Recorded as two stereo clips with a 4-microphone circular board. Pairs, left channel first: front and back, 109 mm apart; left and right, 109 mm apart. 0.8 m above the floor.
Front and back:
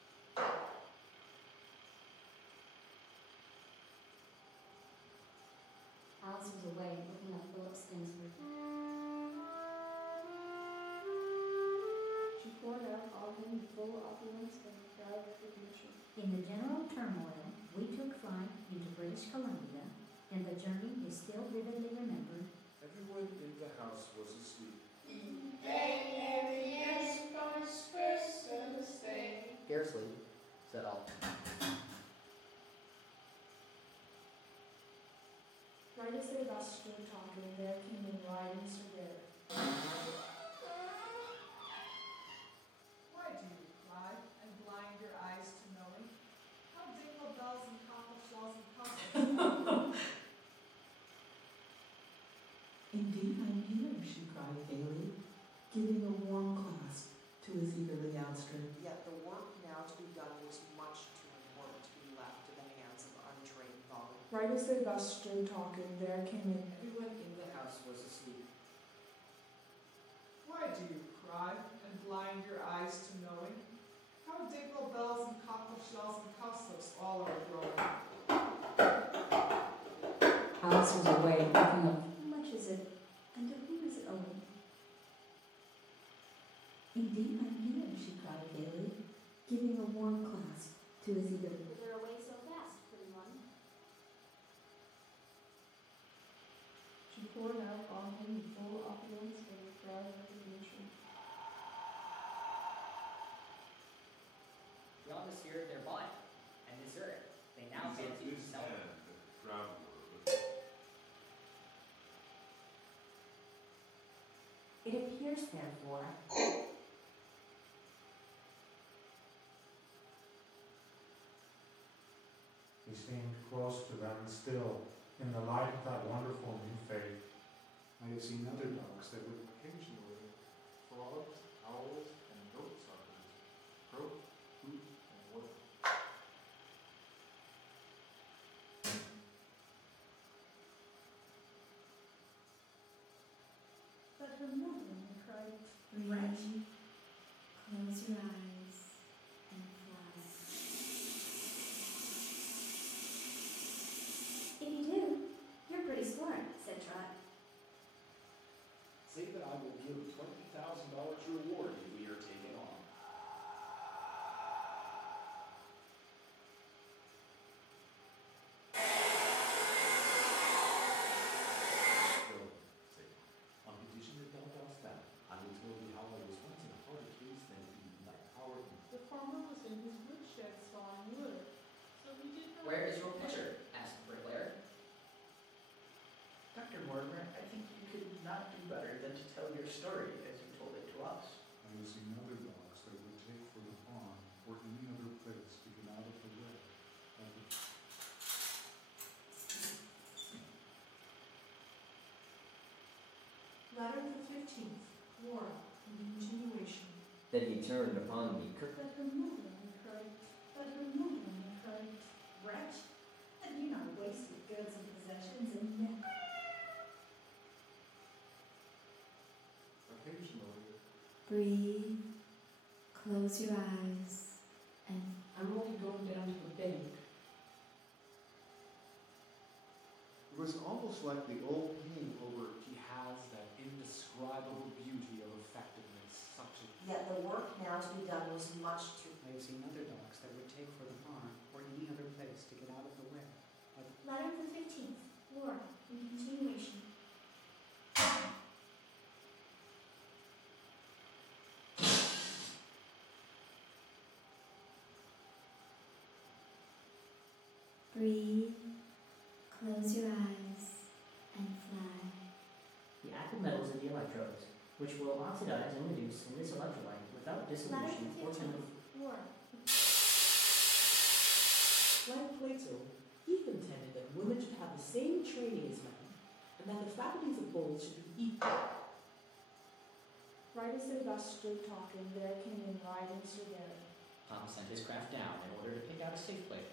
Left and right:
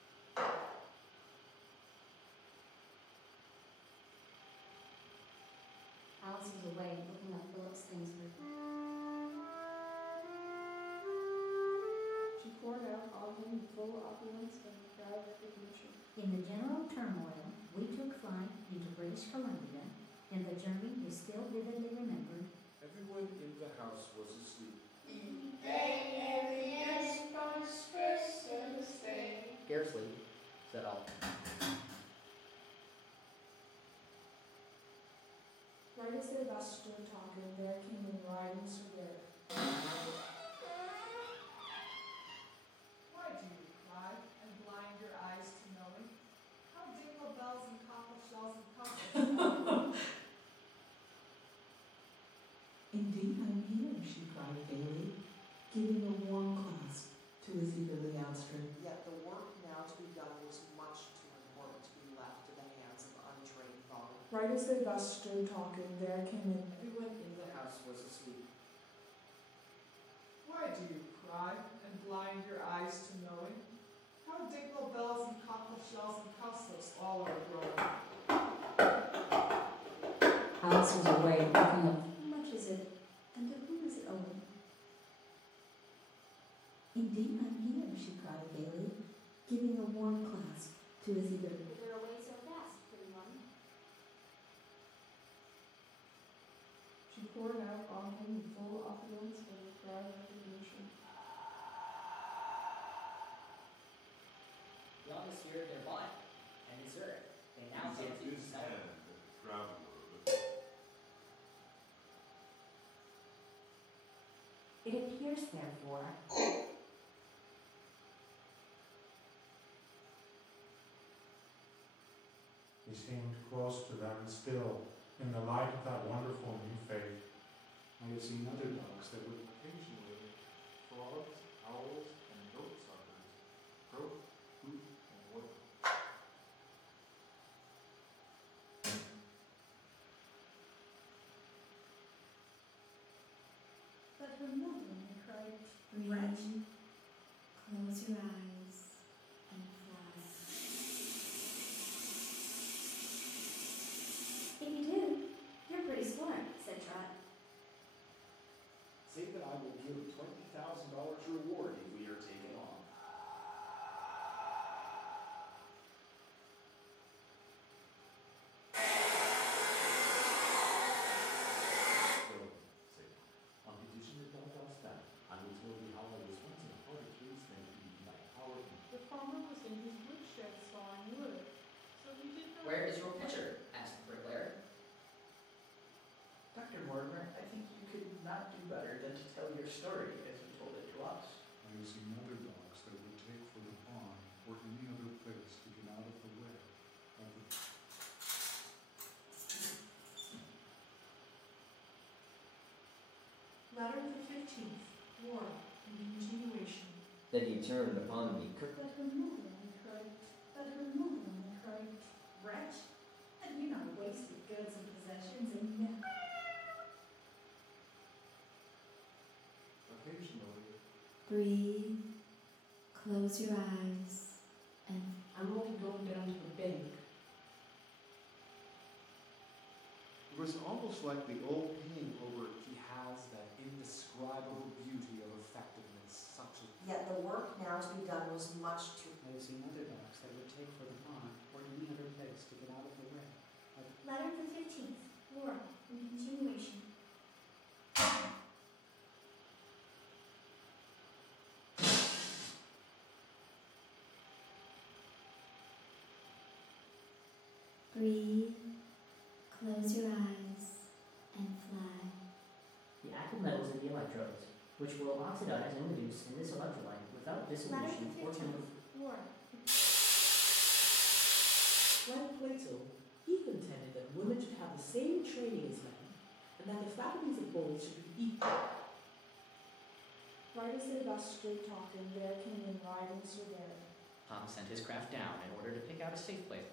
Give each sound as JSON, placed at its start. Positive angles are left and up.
{"t": 0.4, "sound": "a gunshot", "azimuth_deg": 5, "distance_m": 1.1}
{"t": 6.2, "sound": "a woman speaking", "azimuth_deg": 15, "distance_m": 1.3}
{"t": 8.4, "sound": "a flute", "azimuth_deg": -160, "distance_m": 0.5}
{"t": 12.4, "sound": "a woman speaking", "azimuth_deg": 140, "distance_m": 0.5}
{"t": 16.2, "sound": "a woman speaking", "azimuth_deg": 50, "distance_m": 0.5}
{"t": 22.8, "sound": "a man speaking", "azimuth_deg": -145, "distance_m": 0.6}
{"t": 25.0, "sound": "singing", "azimuth_deg": 35, "distance_m": 1.1}
{"t": 29.7, "sound": "a man speaking", "azimuth_deg": 25, "distance_m": 0.6}
{"t": 31.1, "sound": "a zipper", "azimuth_deg": 0, "distance_m": 1.4}
{"t": 36.0, "sound": "a woman speaking", "azimuth_deg": -110, "distance_m": 0.7}
{"t": 39.5, "sound": "a cupboard door", "azimuth_deg": -5, "distance_m": 0.7}
{"t": 43.1, "sound": "a woman speaking", "azimuth_deg": -30, "distance_m": 1.5}
{"t": 48.8, "sound": "a giggle", "azimuth_deg": -80, "distance_m": 1.6}
{"t": 52.9, "sound": "a woman speaking", "azimuth_deg": -100, "distance_m": 1.1}
{"t": 58.8, "sound": "a woman speaking", "azimuth_deg": 85, "distance_m": 0.5}
{"t": 64.3, "sound": "a woman speaking", "azimuth_deg": 110, "distance_m": 0.5}
{"t": 66.7, "sound": "a man speaking", "azimuth_deg": -105, "distance_m": 0.9}
{"t": 70.5, "sound": "a woman speaking", "azimuth_deg": 75, "distance_m": 1.3}
{"t": 77.3, "sound": "tapping", "azimuth_deg": -10, "distance_m": 1.2}
{"t": 80.6, "sound": "a woman speaking", "azimuth_deg": 45, "distance_m": 0.6}
{"t": 82.2, "sound": "a woman speaking", "azimuth_deg": 120, "distance_m": 0.6}
{"t": 87.0, "sound": "a woman speaking", "azimuth_deg": -50, "distance_m": 0.6}
{"t": 91.7, "sound": "a woman speaking", "azimuth_deg": 15, "distance_m": 1.5}
{"t": 97.1, "sound": "a woman speaking", "azimuth_deg": 25, "distance_m": 0.9}
{"t": 101.0, "sound": "breathing", "azimuth_deg": -15, "distance_m": 0.6}
{"t": 105.0, "sound": "a man speaking", "azimuth_deg": 75, "distance_m": 0.6}
{"t": 107.7, "sound": "a man speaking", "azimuth_deg": -150, "distance_m": 1.3}
{"t": 110.3, "sound": "dishes clattering", "azimuth_deg": -120, "distance_m": 0.6}
{"t": 114.8, "sound": "a woman speaking", "azimuth_deg": -115, "distance_m": 1.3}
{"t": 116.3, "sound": "writing", "azimuth_deg": 75, "distance_m": 0.5}
{"t": 122.9, "sound": "a man speaking", "azimuth_deg": -10, "distance_m": 1.1}
{"t": 128.0, "sound": "a man speaking", "azimuth_deg": 105, "distance_m": 0.7}
{"t": 129.5, "sound": "a man speaking", "azimuth_deg": -95, "distance_m": 0.8}
{"t": 135.8, "sound": "a clap", "azimuth_deg": -110, "distance_m": 0.8}
{"t": 138.8, "sound": "a thud", "azimuth_deg": 0, "distance_m": 1.8}
{"t": 144.2, "sound": "a woman speaking", "azimuth_deg": 45, "distance_m": 0.7}
{"t": 145.9, "sound": "a woman speaking", "azimuth_deg": 10, "distance_m": 0.9}
{"t": 150.2, "sound": "a running tap", "azimuth_deg": 5, "distance_m": 1.9}
{"t": 154.6, "sound": "a woman speaking", "azimuth_deg": 35, "distance_m": 1.4}
{"t": 159.1, "sound": "a man speaking", "azimuth_deg": 20, "distance_m": 1.4}
{"t": 162.9, "sound": "breathing", "azimuth_deg": 25, "distance_m": 1.4}
{"t": 168.7, "sound": "a hair dryer", "azimuth_deg": -30, "distance_m": 1.1}
{"t": 172.3, "sound": "a man speaking", "azimuth_deg": -95, "distance_m": 0.7}
{"t": 178.9, "sound": "a woman speaking", "azimuth_deg": -5, "distance_m": 0.9}
{"t": 182.6, "sound": "a man speaking", "azimuth_deg": -5, "distance_m": 1.6}
{"t": 186.5, "sound": "a man speaking", "azimuth_deg": -105, "distance_m": 1.1}
{"t": 191.6, "sound": "a man speaking", "azimuth_deg": 175, "distance_m": 0.6}
{"t": 197.5, "sound": "cutlery clinking", "azimuth_deg": 155, "distance_m": 0.6}
{"t": 199.3, "sound": "keys jangling", "azimuth_deg": -95, "distance_m": 0.9}
{"t": 203.7, "sound": "a woman speaking", "azimuth_deg": -10, "distance_m": 1.7}
{"t": 207.3, "sound": "a man speaking", "azimuth_deg": -115, "distance_m": 0.5}
{"t": 208.8, "sound": "a woman speaking", "azimuth_deg": -60, "distance_m": 0.8}
{"t": 210.5, "sound": "a woman speaking", "azimuth_deg": -10, "distance_m": 1.4}
{"t": 216.0, "sound": "a cat meowing", "azimuth_deg": -175, "distance_m": 1.2}
{"t": 219.9, "sound": "a man speaking", "azimuth_deg": -110, "distance_m": 1.0}
{"t": 221.3, "sound": "a woman speaking", "azimuth_deg": -55, "distance_m": 0.6}
{"t": 225.3, "sound": "a woman speaking", "azimuth_deg": 180, "distance_m": 1.2}
{"t": 230.3, "sound": "a man speaking", "azimuth_deg": 180, "distance_m": 0.5}
{"t": 232.6, "sound": "a man speaking", "azimuth_deg": 60, "distance_m": 0.5}
{"t": 236.8, "sound": "a woman speaking", "azimuth_deg": 0, "distance_m": 1.9}
{"t": 239.2, "sound": "a man speaking", "azimuth_deg": 95, "distance_m": 0.5}
{"t": 244.0, "sound": "a woman speaking", "azimuth_deg": 25, "distance_m": 1.8}
{"t": 247.9, "sound": "a clap", "azimuth_deg": 50, "distance_m": 1.5}
{"t": 251.8, "sound": "breaking glass", "azimuth_deg": 25, "distance_m": 0.8}
{"t": 257.9, "sound": "a woman speaking", "azimuth_deg": 60, "distance_m": 0.7}
{"t": 263.0, "sound": "a man speaking", "azimuth_deg": -95, "distance_m": 0.7}
{"t": 267.7, "sound": "a woman speaking", "azimuth_deg": 40, "distance_m": 0.6}
{"t": 269.7, "sound": "frying", "azimuth_deg": -90, "distance_m": 1.2}
{"t": 272.1, "sound": "a woman speaking", "azimuth_deg": 20, "distance_m": 1.4}
{"t": 278.4, "sound": "a gunshot", "azimuth_deg": -80, "distance_m": 1.0}
{"t": 280.5, "sound": "a woman speaking", "azimuth_deg": -75, "distance_m": 0.7}
{"t": 284.3, "sound": "a man speaking", "azimuth_deg": 170, "distance_m": 0.5}